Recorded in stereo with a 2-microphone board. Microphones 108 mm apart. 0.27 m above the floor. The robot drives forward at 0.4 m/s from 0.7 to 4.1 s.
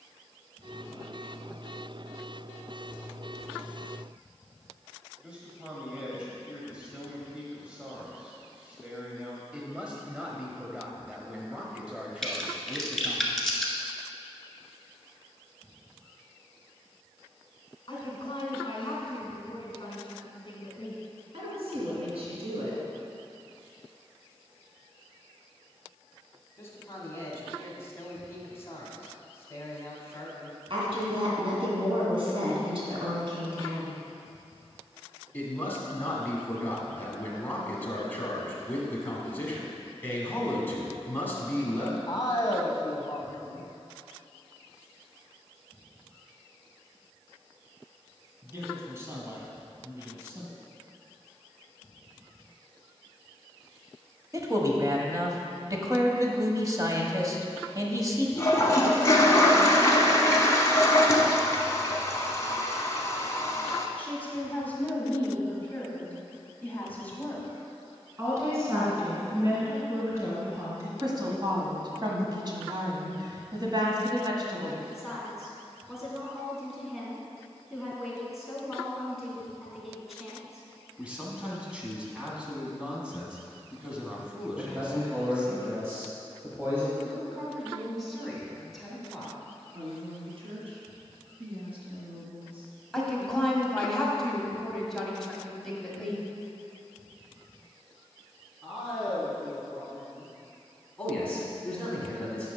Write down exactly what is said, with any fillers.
Just upon the edge appeared the stony peak of Sars, staring out. It must not be forgotten that when rockets are charged with the compass. I can climb if I have to before you find something at me. I don't see what makes you do it. Just upon the edge appeared the stony peak of Sars, staring out sharply. After that, nothing more was said into the arcane cavern. It must not be forgotten that when rockets are charged with the composition, a hollow tube must be left. I have a few hot cooking. Get it from sunlight using a simple. It will be bad enough, declared the gloomy scientist, and he seized. Shakespeare has no need of empiricism. He has his work. All day Saturday, Maître worked out the pot. Crystal followed from the kitchen garden with a basket of vegetables. Besides, was it not all due to him, who had waited so long on duty at the gate of chance? We sometimes choose absolute nonsense because of our foolishness. The peasant already addressed the poison. Little Carter in Syria at ten o'clock. Are you going to church? He asked in a low voice. I can climb if I have to, reported Johnny Chuck indignantly. I have a problem. Oh yes, there's nothing here but this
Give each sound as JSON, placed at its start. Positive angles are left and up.
{"t": 5.2, "sound": "a man speaking", "side_deg": -10, "distance_m": 1.5}
{"t": 9.5, "sound": "a man speaking", "side_deg": -10, "distance_m": 0.9}
{"t": 12.2, "sound": "a crack", "side_deg": 5, "distance_m": 1.4}
{"t": 17.9, "sound": "a woman speaking", "side_deg": 40, "distance_m": 3.0}
{"t": 21.3, "sound": "a woman speaking", "side_deg": -60, "distance_m": 2.5}
{"t": 26.6, "sound": "a man speaking", "side_deg": 25, "distance_m": 1.9}
{"t": 30.7, "sound": "a woman speaking", "side_deg": -55, "distance_m": 2.5}
{"t": 35.3, "sound": "a man speaking", "side_deg": 20, "distance_m": 1.9}
{"t": 42.1, "sound": "a man speaking", "side_deg": 40, "distance_m": 1.4}
{"t": 48.4, "sound": "a man speaking", "side_deg": -25, "distance_m": 2.5}
{"t": 54.3, "sound": "a man speaking", "side_deg": -35, "distance_m": 1.1}
{"t": 58.4, "sound": "a toilet flushing", "side_deg": 30, "distance_m": 0.9}
{"t": 64.0, "sound": "a woman speaking", "side_deg": 15, "distance_m": 2.0}
{"t": 68.2, "sound": "a woman speaking", "side_deg": -25, "distance_m": 3.0}
{"t": 71.0, "sound": "a woman speaking", "side_deg": -45, "distance_m": 1.6}
{"t": 74.8, "sound": "a woman speaking", "side_deg": 0, "distance_m": 2.5}
{"t": 81.0, "sound": "a man speaking", "side_deg": -10, "distance_m": 1.7}
{"t": 84.6, "sound": "a man speaking", "side_deg": -25, "distance_m": 1.6}
{"t": 87.0, "sound": "a woman speaking", "side_deg": 0, "distance_m": 2.0}
{"t": 89.7, "sound": "a woman speaking", "side_deg": -60, "distance_m": 1.8}
{"t": 92.9, "sound": "a woman speaking", "side_deg": 5, "distance_m": 1.8}
{"t": 98.6, "sound": "a man speaking", "side_deg": -5, "distance_m": 3.0}
{"t": 101.0, "sound": "a man speaking", "side_deg": 10, "distance_m": 2.5}